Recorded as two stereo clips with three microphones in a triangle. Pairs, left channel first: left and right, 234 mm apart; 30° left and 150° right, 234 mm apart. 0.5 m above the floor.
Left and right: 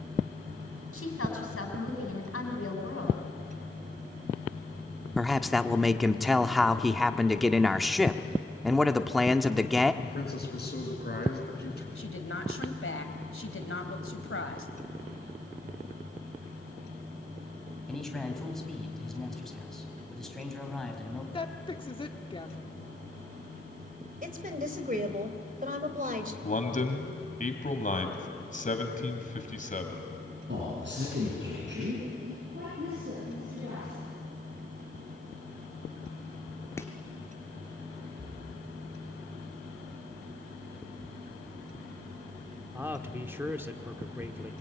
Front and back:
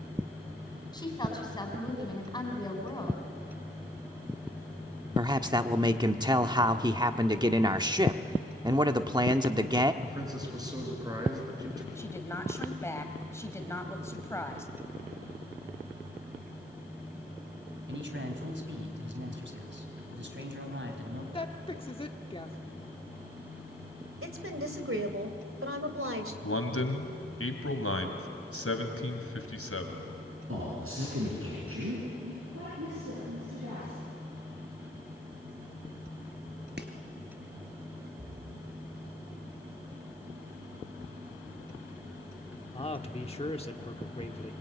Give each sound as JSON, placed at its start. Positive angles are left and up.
{"t": 0.9, "sound": "a woman speaking", "azimuth_deg": 100, "distance_m": 4.0}
{"t": 5.2, "sound": "a man speaking", "azimuth_deg": 180, "distance_m": 1.0}
{"t": 10.0, "sound": "a man speaking", "azimuth_deg": 135, "distance_m": 5.5}
{"t": 11.9, "sound": "a woman speaking", "azimuth_deg": 105, "distance_m": 3.0}
{"t": 17.9, "sound": "a man speaking", "azimuth_deg": 180, "distance_m": 4.0}
{"t": 21.3, "sound": "a woman speaking", "azimuth_deg": 60, "distance_m": 1.4}
{"t": 24.2, "sound": "a woman speaking", "azimuth_deg": -140, "distance_m": 2.5}
{"t": 26.4, "sound": "a man speaking", "azimuth_deg": 35, "distance_m": 2.5}
{"t": 30.5, "sound": "a man speaking", "azimuth_deg": -130, "distance_m": 5.5}
{"t": 32.2, "sound": "a woman speaking", "azimuth_deg": -140, "distance_m": 9.0}
{"t": 36.8, "sound": "chopping", "azimuth_deg": 170, "distance_m": 2.5}
{"t": 38.2, "sound": "a splash", "azimuth_deg": 180, "distance_m": 7.5}
{"t": 42.7, "sound": "a man speaking", "azimuth_deg": -15, "distance_m": 1.1}